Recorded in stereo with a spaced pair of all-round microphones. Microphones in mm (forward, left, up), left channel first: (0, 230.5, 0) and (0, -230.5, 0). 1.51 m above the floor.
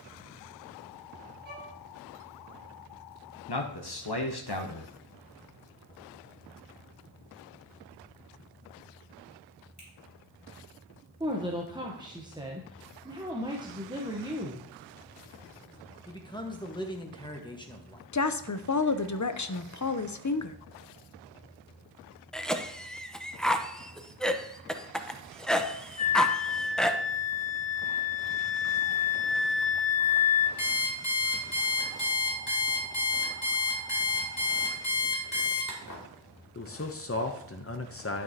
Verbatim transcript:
Not the slightest doubt of it. Poor little cock, she said. How am I to deliver you? He becomes the living interrogation of life. Jasper followed the direction of Polly's finger. It was so soft and unexcited.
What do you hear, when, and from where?
1.4 s a violin: 25° right (ahead or behind), 1.8 m
3.5 s a man speaking: 55° left (ahead or behind), 0.8 m
9.8 s a finger snap: 60° left (ahead or behind), 3.5 m
11.2 s a woman speaking: 10° right (ahead or behind), 0.8 m
16.1 s a man speaking: 10° left (ahead or behind), 1.1 m
18.1 s a woman speaking: 40° left (ahead or behind), 0.5 m
22.3 s a cough: centre (ahead or behind), 0.7 m
26.0 s a flute: 15° right (ahead or behind), 2.5 m
30.6 s an alarm clock: 40° left (ahead or behind), 2.5 m
36.5 s a man speaking: 30° left (ahead or behind), 0.6 m